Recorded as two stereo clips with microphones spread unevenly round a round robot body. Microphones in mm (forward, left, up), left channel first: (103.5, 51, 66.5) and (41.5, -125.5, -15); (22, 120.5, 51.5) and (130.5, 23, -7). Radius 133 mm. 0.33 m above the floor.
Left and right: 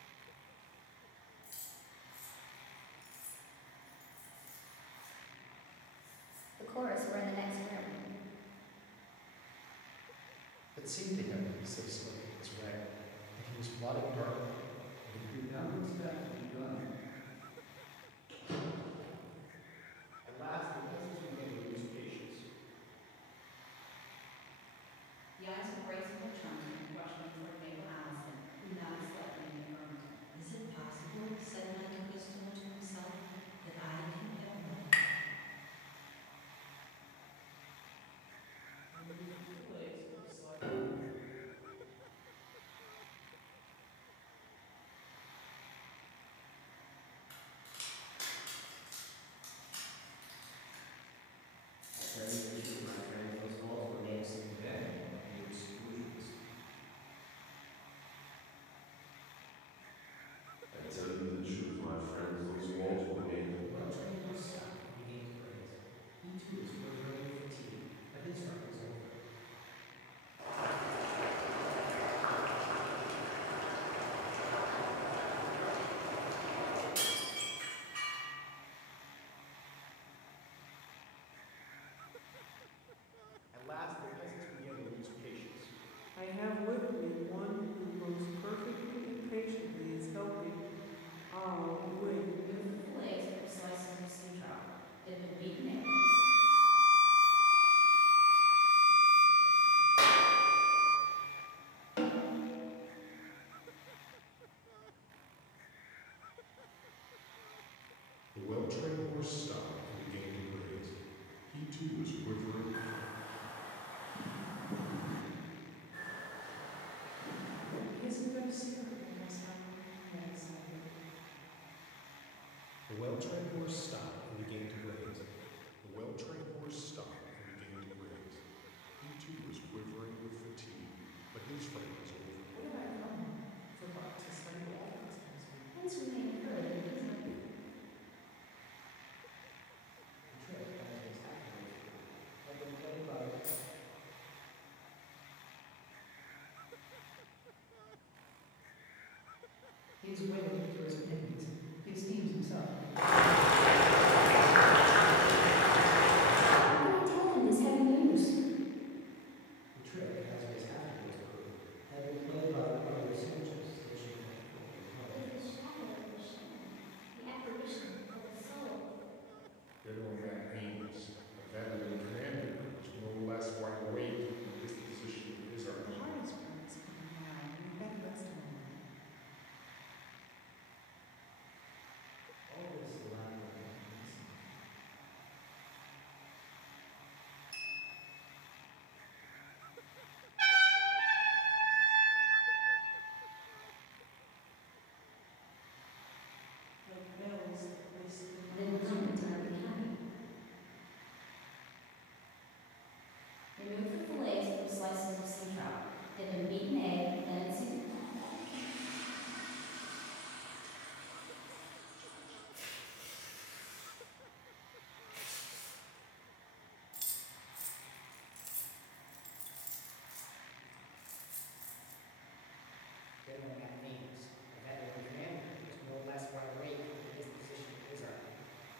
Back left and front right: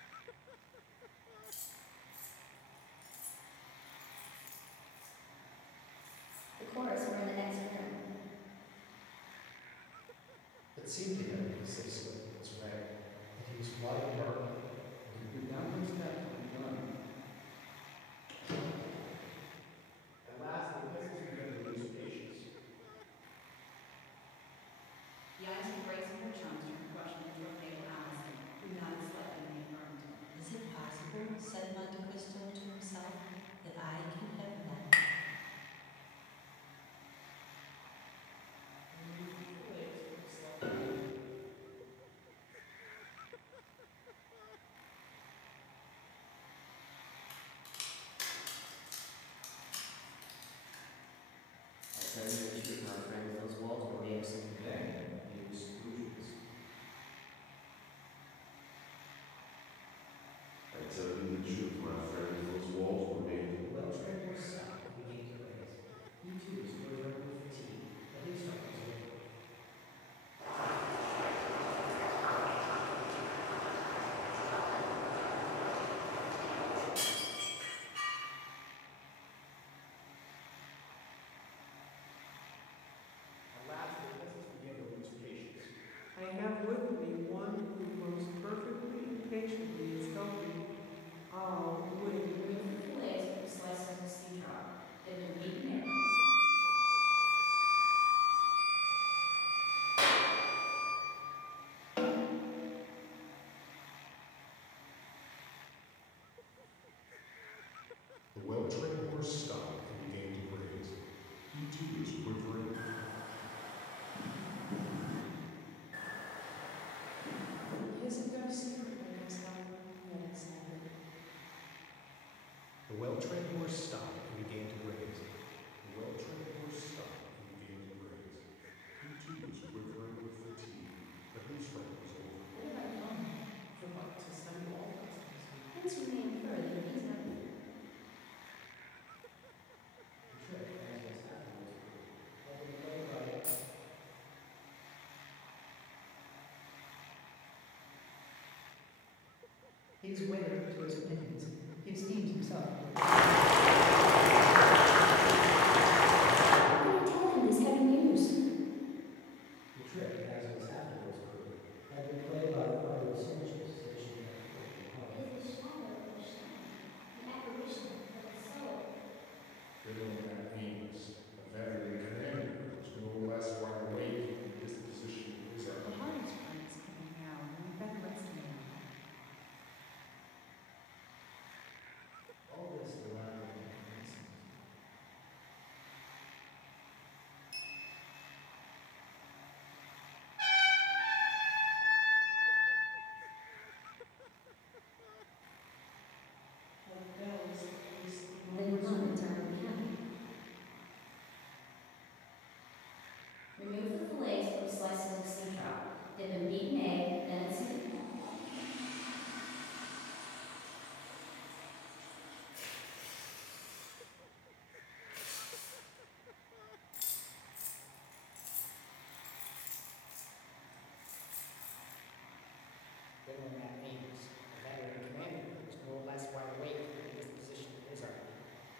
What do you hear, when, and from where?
1.4 s keys jangling: 25° left, 1.5 m; by 6.5 s 145° left, 1.9 m
6.6 s a woman speaking: 25° right, 1.6 m
10.8 s a man speaking: 35° right, 1.8 m
15.3 s a man speaking: 70° left, 1.6 m
18.3 s a drawer: 140° left, 1.7 m
20.2 s a man speaking: 130° right, 1.3 m
25.4 s a woman speaking: 125° left, 1.4 m
30.4 s a woman speaking: 65° left, 2.0 m
34.9 s tapping: 65° left, 0.6 m
38.9 s a woman speaking: 130° left, 1.4 m
40.6 s a piano: 80° left, 1.4 m
47.3 s a crack: 165° left, 1.0 m
52.0 s a man speaking: 75° left, 1.9 m
54.5 s a man speaking: 115° right, 1.6 m
60.7 s a man speaking: straight ahead, 1.3 m
63.6 s a man speaking: 80° right, 1.8 m
70.4 s boiling: 60° right, 1.8 m
77.0 s dishes clattering: 80° right, 2 m
83.5 s a man speaking: 90° right, 0.9 m
86.2 s a woman speaking: 45° right, 1.0 m
92.3 s a woman speaking: 165° left, 1.6 m
95.8 s a violin: 65° right, 0.6 m
100.0 s a clap: 15° right, 1.4 m
102.0 s a snare drum: 35° left, 1.1 m
108.3 s a man speaking: 55° left, 1.2 m
112.7 s a bird: 15° right, 0.9 m
115.9 s a bird: 100° left, 1.5 m
117.9 s a woman speaking: 60° left, 1.8 m
122.9 s a man speaking: 10° right, 0.8 m
125.8 s a man speaking: 55° right, 1.0 m
132.6 s a woman speaking: 35° right, 1.6 m
135.7 s a woman speaking: 100° left, 1.8 m
137.3 s a zipper: straight behind, 0.6 m
140.3 s a man speaking: 155° right, 1.4 m
143.4 s a dropped coin: 65° left, 1.3 m
150.0 s a man speaking: 30° left, 1.8 m
153.0 s boiling: 40° left, 1.3 m
156.7 s a woman speaking: straight behind, 0.9 m
159.8 s a man speaking: 115° right, 2 m
165.1 s a woman speaking: 130° right, 1.2 m
169.8 s a man speaking: 150° right, 1.2 m
175.8 s a woman speaking: 5° left, 1.1 m
182.5 s a man speaking: 175° right, 1.0 m
187.5 s a clink: 10° right, 1.7 m
190.4 s a trumpet: 90° right, 1.4 m
196.8 s a woman speaking: 65° left, 2.0 m
198.5 s a woman speaking: 45° left, 1.7 m
203.6 s a woman speaking: 175° right, 1.9 m
207.8 s a toilet flushing: 75° right, 1.6 m
212.5 s tearing paper: 175° right, 0.9 m
216.9 s keys jangling: 160° right, 0.6 m
223.3 s a man speaking: 85° left, 0.9 m